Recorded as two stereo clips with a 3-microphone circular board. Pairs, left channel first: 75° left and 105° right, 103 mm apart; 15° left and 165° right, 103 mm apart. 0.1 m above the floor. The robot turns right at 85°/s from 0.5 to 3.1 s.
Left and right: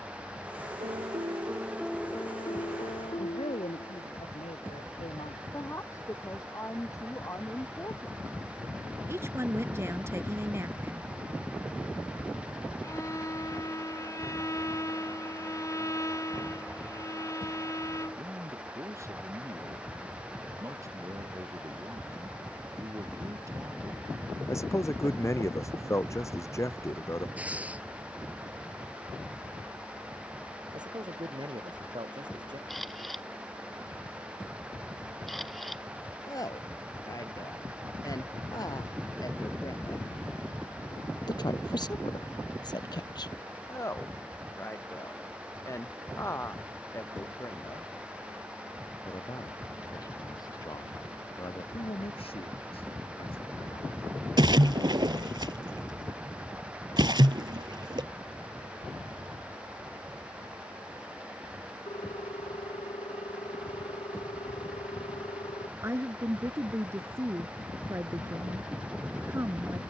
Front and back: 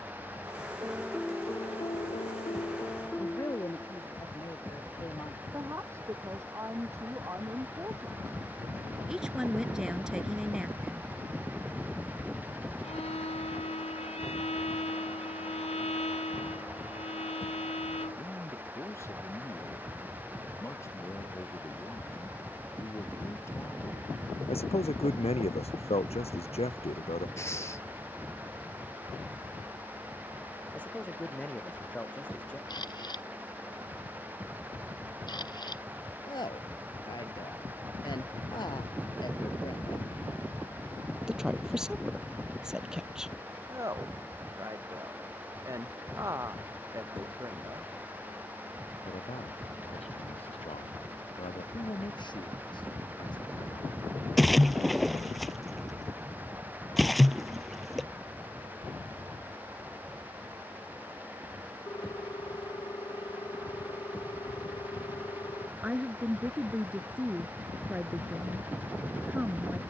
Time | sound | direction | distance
0.8 | a piano | 105° right | ?
3.2 | a woman speaking | 70° left | ?
5.5 | a woman speaking | 135° left | ?
9.1 | a woman speaking | 90° right | ?
12.8 | a violin | 15° left | ?
18.2 | a man speaking | 45° right | ?
24.5 | a man speaking | 15° left | ?
27.4 | breathing | 35° right | ?
30.7 | a man speaking | 65° right | ?
32.7 | a camera shutter | 15° right | ?
36.3 | a woman speaking | 35° left | ?
41.3 | a woman speaking | 110° left | ?
43.7 | a woman speaking | 135° left | ?
49.0 | a man speaking | 20° left | ?
51.7 | a man speaking | 55° left | ?
54.4 | a splash | 75° right | ?
61.9 | a ringtone | 65° left | ?
65.8 | a woman speaking | 110° right | ?